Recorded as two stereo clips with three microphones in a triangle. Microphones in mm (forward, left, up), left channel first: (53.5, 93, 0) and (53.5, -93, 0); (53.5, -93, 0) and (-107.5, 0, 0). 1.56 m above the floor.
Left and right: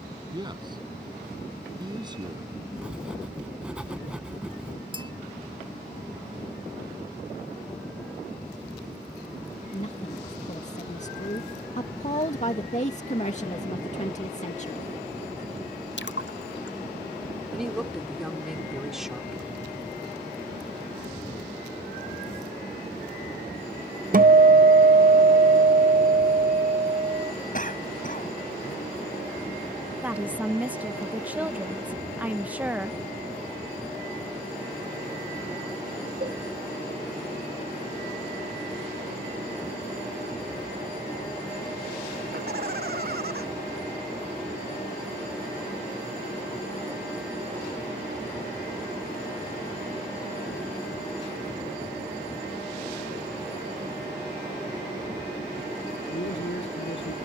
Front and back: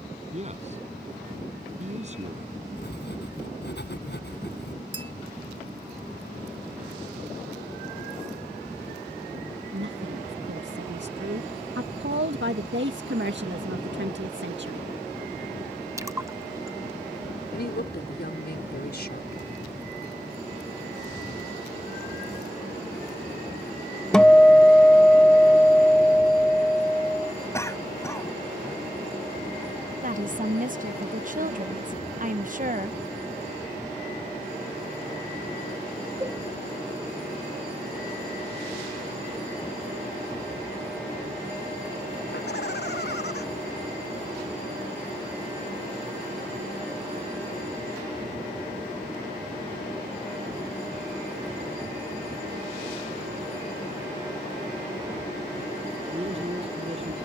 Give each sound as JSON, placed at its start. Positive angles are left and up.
{"t": 0.3, "sound": "a man speaking", "azimuth_deg": -160}
{"t": 2.8, "sound": "writing", "azimuth_deg": -5}
{"t": 4.9, "sound": "a bell", "azimuth_deg": -30}
{"t": 9.7, "sound": "a woman speaking", "azimuth_deg": 140}
{"t": 16.0, "sound": "a splash", "azimuth_deg": 80}
{"t": 17.5, "sound": "a woman speaking", "azimuth_deg": -5}
{"t": 24.1, "sound": "a guitar", "azimuth_deg": -115}
{"t": 27.5, "sound": "a cough", "azimuth_deg": 45}
{"t": 30.0, "sound": "a woman speaking", "azimuth_deg": -170}
{"t": 36.2, "sound": "a cowbell", "azimuth_deg": -135}
{"t": 42.3, "sound": "laughter", "azimuth_deg": -55}
{"t": 56.1, "sound": "a man speaking", "azimuth_deg": 95}